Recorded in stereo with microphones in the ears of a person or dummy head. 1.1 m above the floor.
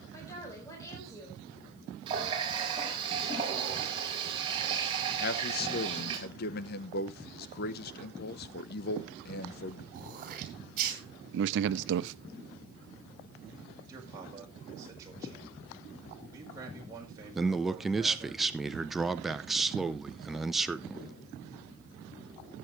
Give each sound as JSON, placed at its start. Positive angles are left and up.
{"t": 0.1, "sound": "a woman speaking", "side_deg": 20, "distance_m": 3.5}
{"t": 2.1, "sound": "a running tap", "side_deg": -30, "distance_m": 3.0}
{"t": 5.2, "sound": "a man speaking", "side_deg": 45, "distance_m": 0.9}
{"t": 9.9, "sound": "throat clearing", "side_deg": -45, "distance_m": 3.0}
{"t": 11.3, "sound": "a man speaking", "side_deg": -70, "distance_m": 0.8}
{"t": 13.9, "sound": "a man speaking", "side_deg": -20, "distance_m": 5.0}
{"t": 17.4, "sound": "a man speaking", "side_deg": -5, "distance_m": 0.6}